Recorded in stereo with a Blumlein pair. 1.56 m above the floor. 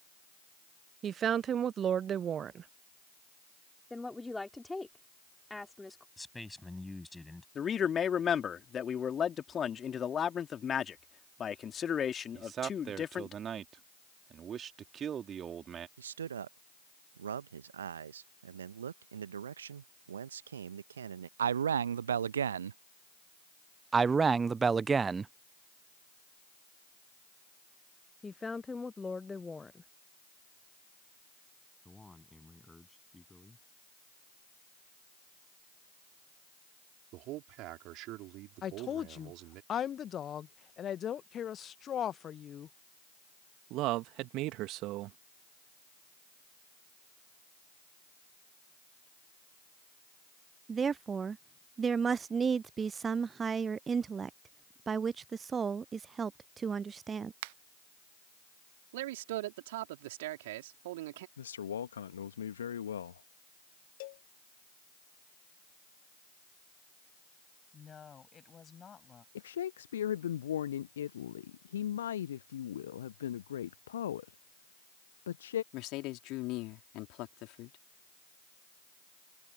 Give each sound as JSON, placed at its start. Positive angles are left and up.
{"t": 1.0, "sound": "a woman speaking", "azimuth_deg": -25}
{"t": 3.9, "sound": "a woman speaking", "azimuth_deg": 5}
{"t": 6.2, "sound": "a man speaking", "azimuth_deg": 5}
{"t": 7.5, "sound": "a man speaking", "azimuth_deg": 20}
{"t": 12.3, "sound": "a man speaking", "azimuth_deg": -25}
{"t": 16.0, "sound": "a man speaking", "azimuth_deg": -65}
{"t": 21.4, "sound": "a man speaking", "azimuth_deg": -65}
{"t": 23.9, "sound": "a man speaking", "azimuth_deg": -15}
{"t": 28.2, "sound": "a woman speaking", "azimuth_deg": 10}
{"t": 31.9, "sound": "a man speaking", "azimuth_deg": 5}
{"t": 37.1, "sound": "a man speaking", "azimuth_deg": -40}
{"t": 38.6, "sound": "a woman speaking", "azimuth_deg": 25}
{"t": 43.7, "sound": "a man speaking", "azimuth_deg": -40}
{"t": 50.7, "sound": "a woman speaking", "azimuth_deg": -20}
{"t": 57.4, "sound": "a finger snap", "azimuth_deg": -50}
{"t": 58.9, "sound": "a man speaking", "azimuth_deg": -55}
{"t": 61.4, "sound": "a man speaking", "azimuth_deg": 65}
{"t": 64.0, "sound": "a cowbell", "azimuth_deg": 50}
{"t": 67.7, "sound": "a woman speaking", "azimuth_deg": 20}
{"t": 69.3, "sound": "a woman speaking", "azimuth_deg": 65}
{"t": 75.7, "sound": "a man speaking", "azimuth_deg": 40}